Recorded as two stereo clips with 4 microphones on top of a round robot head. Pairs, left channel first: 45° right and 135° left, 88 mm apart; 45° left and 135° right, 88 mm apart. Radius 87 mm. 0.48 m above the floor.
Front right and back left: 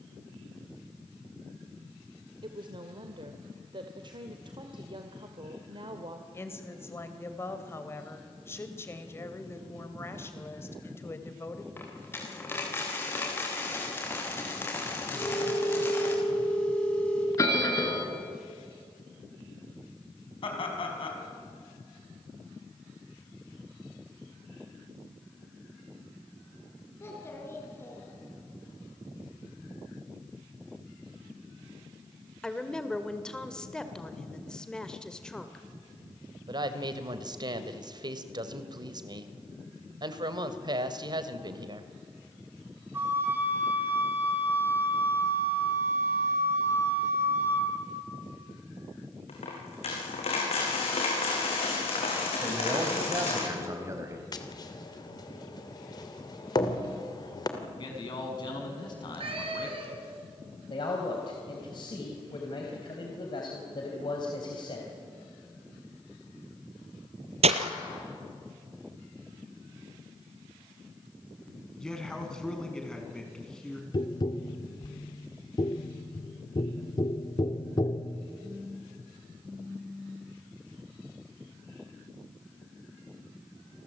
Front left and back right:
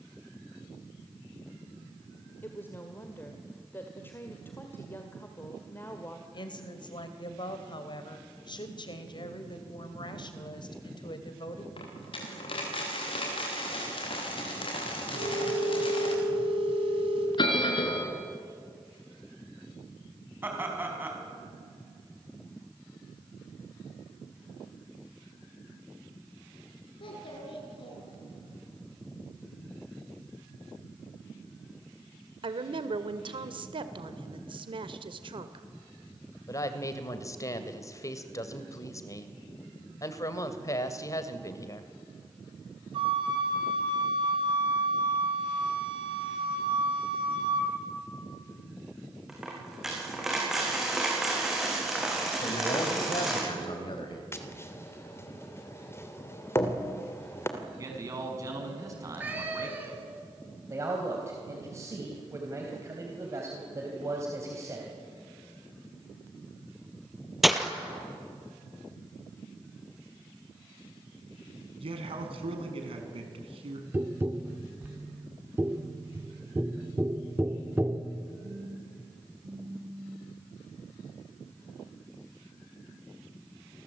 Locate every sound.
2.4 s a woman speaking: 110° left, 1.8 m
6.3 s a woman speaking: 15° left, 3 m
11.8 s a dropped coin: 20° left, 7.5 m
15.1 s a phone ringing: 120° right, 4 m
17.4 s a bell: 10° left, 3.5 m
20.4 s laughter: 70° right, 6 m
27.0 s a child speaking: 20° left, 5 m
32.4 s a woman speaking: 125° right, 1.8 m
36.5 s a woman speaking: 100° left, 2 m
42.9 s a flute: 160° right, 5 m
49.3 s a dropped coin: 50° right, 7 m
52.4 s a man speaking: 80° left, 4.5 m
54.3 s tapping: 10° right, 2.5 m
57.6 s a man speaking: 85° right, 6 m
58.9 s a cat meowing: 155° left, 3.5 m
60.7 s a man speaking: 80° right, 3.5 m
67.4 s breaking glass: 135° left, 1.3 m
71.8 s a man speaking: 125° right, 4.5 m
73.9 s tapping: 70° right, 1.2 m
78.4 s a phone buzzing: 135° right, 2.5 m